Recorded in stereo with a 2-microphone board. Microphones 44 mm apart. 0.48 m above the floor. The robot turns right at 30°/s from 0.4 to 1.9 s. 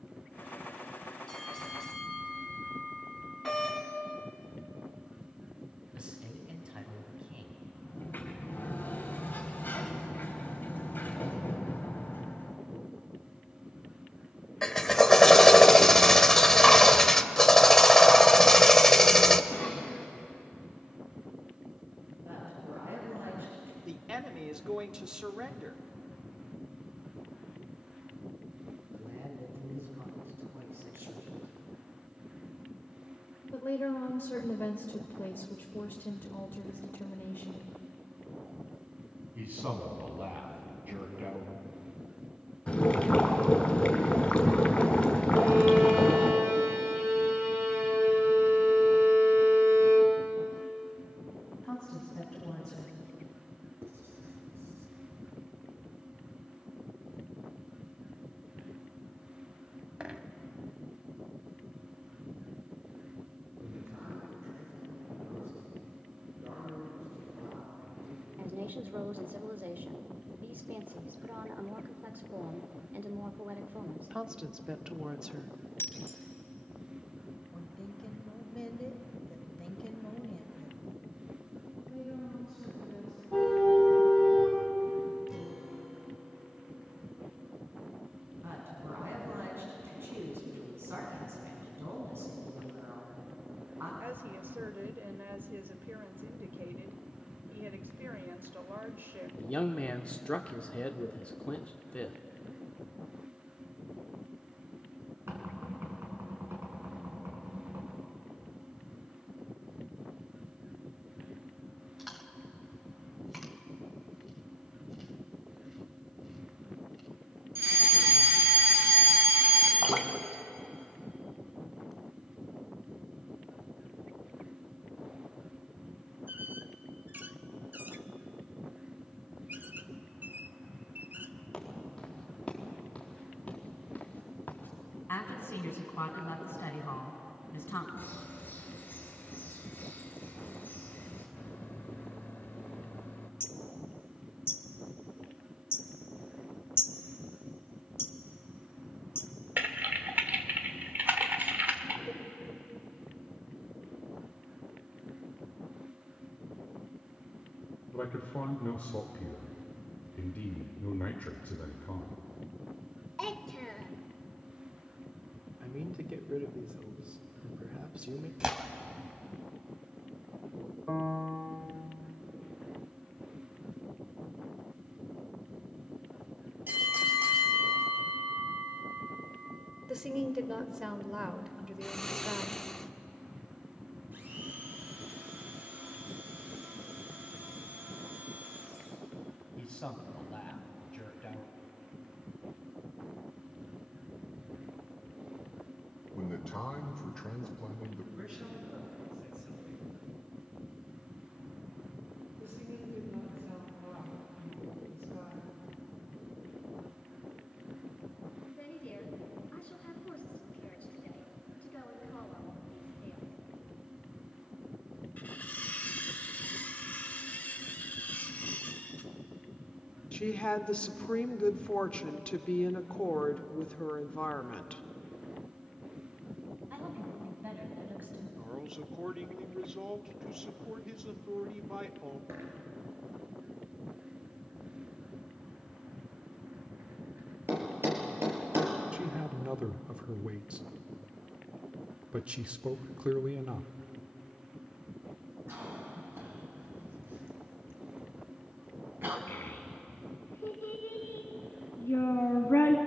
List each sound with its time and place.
1.3 s a bell: 10° left (ahead or behind), 9.5 m; by 3.3 s 5° right (ahead or behind), 9.5 m
3.4 s a doorbell: 10° left (ahead or behind), 4.5 m
5.9 s a man speaking: 25° right (ahead or behind), 3 m
7.8 s a sliding door: 50° left (ahead or behind), 3 m
14.6 s a drill: 10° left (ahead or behind), 0.9 m
19.5 s a cough: 30° left (ahead or behind), 4.5 m
22.2 s a woman speaking: 75° right (ahead or behind), 9.5 m
23.9 s a man speaking: 20° right (ahead or behind), 1.0 m
28.9 s a man speaking: 70° right (ahead or behind), 5.5 m
33.5 s a woman speaking: 55° left (ahead or behind), 1.3 m
39.4 s a man speaking: 40° right (ahead or behind), 4.5 m
42.7 s boiling: 25° left (ahead or behind), 2.5 m
45.3 s a violin: 75° right (ahead or behind), 3.5 m
51.6 s a woman speaking: 5° left (ahead or behind), 4 m
53.8 s writing: 75° right (ahead or behind), 3.5 m
60.0 s a dropped coin: 30° right (ahead or behind), 1.1 m
63.6 s a man speaking: 75° right (ahead or behind), 6.5 m
68.4 s a woman speaking: 45° right (ahead or behind), 1.3 m
74.1 s a woman speaking: 20° right (ahead or behind), 0.8 m
75.8 s breaking glass: 70° left (ahead or behind), 2.5 m
77.5 s a woman speaking: 15° left (ahead or behind), 2 m
81.8 s a woman speaking: 10° right (ahead or behind), 7 m
83.3 s a car horn: 5° left (ahead or behind), 8.5 m
85.3 s a guitar: 15° right (ahead or behind), 2.5 m
88.4 s a woman speaking: 70° right (ahead or behind), 5.5 m
94.0 s a woman speaking: 55° right (ahead or behind), 1.4 m
99.4 s a man speaking: 30° left (ahead or behind), 0.9 m
105.3 s knocking: 80° right, 4 m
112.0 s chewing: 5° right (ahead or behind), 1.8 m
117.5 s a fire alarm: 65° right (ahead or behind), 4.5 m
119.8 s dripping: centre (ahead or behind), 1.8 m
126.3 s a squeak: 50° right (ahead or behind), 0.6 m
131.5 s footsteps: 15° left (ahead or behind), 5.5 m; by 135.0 s 55° left (ahead or behind), 3.5 m
135.1 s a woman speaking: 55° left (ahead or behind), 3 m
138.0 s a bird: 50° left (ahead or behind), 3.5 m
141.4 s a microwave: 55° left (ahead or behind), 1.2 m
143.4 s hammering: 70° left (ahead or behind), 0.9 m
149.6 s typing on a keyboard: 45° right (ahead or behind), 1.2 m
152.1 s a cowbell: 10° left (ahead or behind), 4.5 m
157.9 s a man speaking: 40° left (ahead or behind), 1.6 m
163.2 s a child speaking: 10° left (ahead or behind), 1.0 m
165.6 s a man speaking: 25° right (ahead or behind), 1.2 m
168.4 s tearing paper: 20° right (ahead or behind), 2 m
170.9 s a piano: centre (ahead or behind), 1.5 m
176.7 s a bell: 60° right (ahead or behind), 8 m
179.9 s a woman speaking: 15° right (ahead or behind), 1.4 m
181.8 s snoring: 10° left (ahead or behind), 0.7 m
184.1 s a blender: 50° right (ahead or behind), 5 m
189.6 s a man speaking: 20° left (ahead or behind), 3.5 m
196.1 s a man speaking: 15° left (ahead or behind), 1.8 m
198.1 s a man speaking: 20° right (ahead or behind), 7.5 m
202.4 s a woman speaking: 70° right (ahead or behind), 9 m
208.6 s a woman speaking: 30° left (ahead or behind), 4 m
215.2 s cutlery clinking: 45° left (ahead or behind), 0.9 m
220.1 s a woman speaking: 30° left (ahead or behind), 0.9 m
226.7 s a woman speaking: 45° right (ahead or behind), 3.5 m
228.4 s a man speaking: 15° right (ahead or behind), 0.9 m
232.3 s a dropped coin: 80° right, 3.5 m
237.5 s a thud: 70° right (ahead or behind), 4 m
238.9 s a man speaking: 30° right (ahead or behind), 0.8 m
245.5 s a cough: 65° right (ahead or behind), 4.5 m
249.3 s a child speaking: 70° left (ahead or behind), 3.5 m